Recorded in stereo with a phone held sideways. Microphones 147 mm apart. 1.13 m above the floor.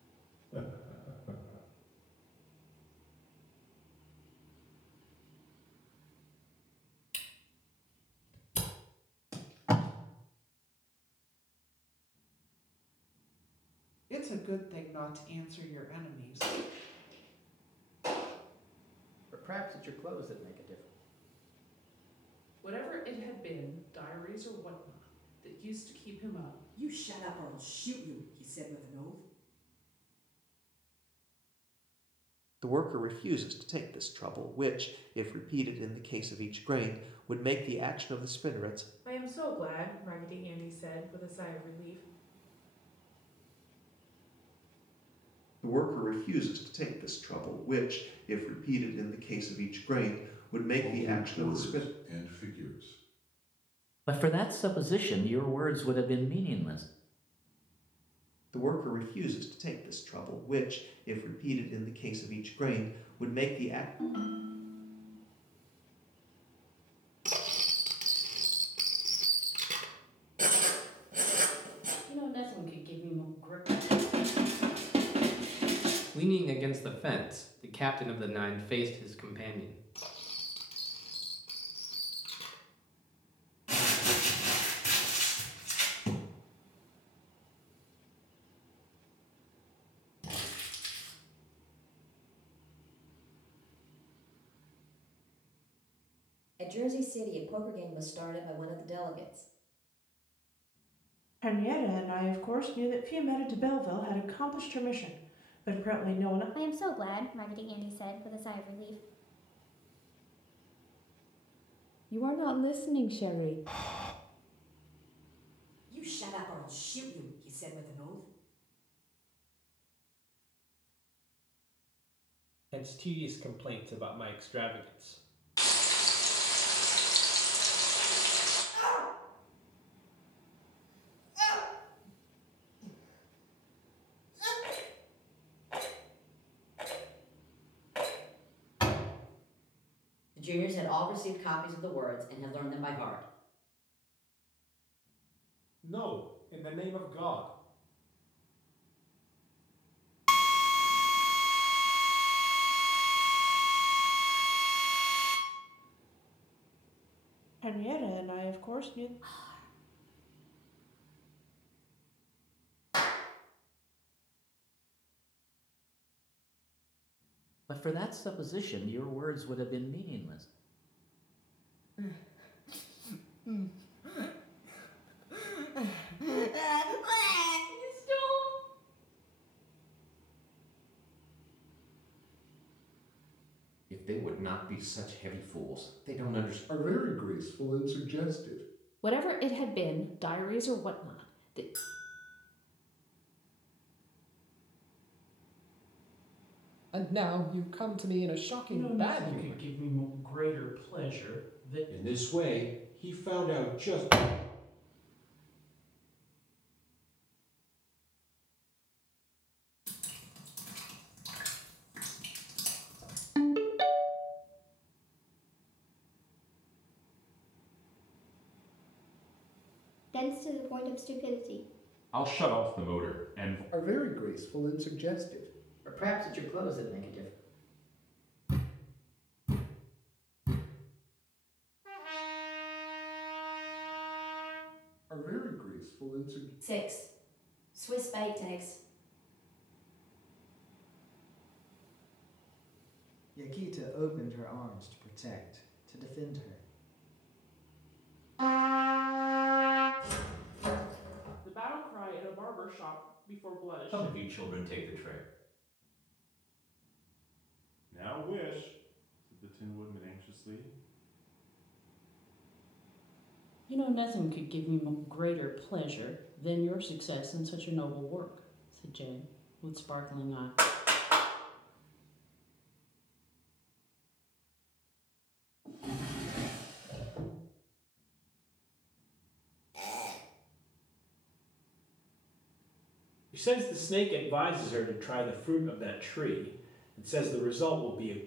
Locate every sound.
0.5 s laughter: 25° left (ahead or behind), 1.2 m; by 1.6 s 60° left (ahead or behind), 1.0 m
7.1 s a camera shutter: 55° left (ahead or behind), 1.3 m
9.3 s tape being pulled: 20° right (ahead or behind), 2 m
14.1 s a woman speaking: 45° left (ahead or behind), 1.4 m
16.4 s an explosion: 20° right (ahead or behind), 3 m
19.3 s a man speaking: 20° right (ahead or behind), 1.1 m
22.6 s a woman speaking: 65° left (ahead or behind), 3 m
26.8 s a woman speaking: 65° right (ahead or behind), 2 m
32.6 s a man speaking: 35° right (ahead or behind), 0.5 m
39.0 s a woman speaking: 35° left (ahead or behind), 3 m
45.6 s a man speaking: 80° left, 1.3 m
50.8 s a man speaking: 25° right (ahead or behind), 2 m
54.1 s a man speaking: 15° left (ahead or behind), 0.8 m
58.5 s a man speaking: 65° left (ahead or behind), 1.0 m
64.0 s a ringtone: 35° left (ahead or behind), 1.7 m
67.2 s cutlery clinking: 60° right (ahead or behind), 0.5 m
70.4 s writing: 65° right (ahead or behind), 0.9 m
72.1 s a woman speaking: 75° left (ahead or behind), 2.5 m
73.7 s dishes clattering: 45° right (ahead or behind), 0.9 m
76.1 s a man speaking: 5° right (ahead or behind), 1.2 m
80.0 s cutlery clinking: 45° left (ahead or behind), 0.7 m
83.7 s crumpling: 55° left (ahead or behind), 2 m
90.2 s crumpling: 40° left (ahead or behind), 2.5 m
96.6 s a woman speaking: 55° right (ahead or behind), 1.4 m
101.4 s a woman speaking: 80° left, 1.2 m
106.5 s a woman speaking: 30° left (ahead or behind), 0.7 m
112.1 s a woman speaking: 35° left (ahead or behind), 0.5 m
113.7 s breathing: 10° left (ahead or behind), 0.5 m
115.9 s a woman speaking: 40° right (ahead or behind), 2.5 m
122.7 s a man speaking: 40° right (ahead or behind), 0.6 m
125.6 s frying: 25° left (ahead or behind), 1.0 m
128.7 s a shout: 60° left (ahead or behind), 1.7 m
134.6 s a rattle: centre (ahead or behind), 1.2 m
138.8 s a door slam: 30° left (ahead or behind), 1.9 m
140.4 s a woman speaking: 70° left (ahead or behind), 1.6 m
145.8 s a man speaking: 35° left (ahead or behind), 1.4 m
150.3 s a drill: 5° left (ahead or behind), 1.0 m
157.6 s a woman speaking: 45° left (ahead or behind), 0.6 m
159.2 s whispering: 30° left (ahead or behind), 2 m
162.9 s a clap: 30° left (ahead or behind), 1.2 m
167.7 s a man speaking: 25° left (ahead or behind), 0.6 m
172.0 s crying: 30° left (ahead or behind), 0.5 m
177.7 s crying: 15° left (ahead or behind), 1.0 m
183.9 s a man speaking: 60° right (ahead or behind), 1.7 m
186.7 s a man speaking: 60° left (ahead or behind), 1.8 m
189.0 s a woman speaking: 40° left (ahead or behind), 0.7 m
191.8 s a bell: 25° left (ahead or behind), 2 m
196.9 s a man speaking: 40° right (ahead or behind), 0.7 m
198.7 s a woman speaking: 60° left (ahead or behind), 3 m
201.9 s a man speaking: 35° left (ahead or behind), 1.2 m
204.1 s a door slam: 10° right (ahead or behind), 0.6 m
209.9 s dripping: 60° left (ahead or behind), 2.5 m
213.3 s a ringtone: 25° right (ahead or behind), 0.7 m
220.1 s a woman speaking: 40° left (ahead or behind), 1.0 m
222.1 s a man speaking: 10° left (ahead or behind), 1.1 m
223.7 s a man speaking: 60° left (ahead or behind), 0.9 m
225.8 s a man speaking: 65° left (ahead or behind), 3 m
228.5 s a thud: 20° right (ahead or behind), 1.2 m
231.8 s a trumpet: 35° left (ahead or behind), 1.4 m
235.1 s a man speaking: 15° left (ahead or behind), 1.8 m
236.6 s a woman speaking: 45° left (ahead or behind), 3 m
243.4 s a man speaking: 20° left (ahead or behind), 1.3 m
248.4 s a trumpet: 35° right (ahead or behind), 1.5 m
250.0 s a cupboard door: 55° left (ahead or behind), 1.2 m
251.4 s a woman speaking: 30° left (ahead or behind), 1.1 m
253.9 s a man speaking: 45° left (ahead or behind), 2.5 m
257.9 s a man speaking: 65° right (ahead or behind), 2 m
263.7 s a woman speaking: 40° left (ahead or behind), 0.8 m
270.6 s a clap: 15° right (ahead or behind), 1.5 m
275.6 s a drawer: 40° right (ahead or behind), 3 m
279.7 s a squeak: 40° left (ahead or behind), 1.0 m
283.3 s a man speaking: 30° left (ahead or behind), 1.0 m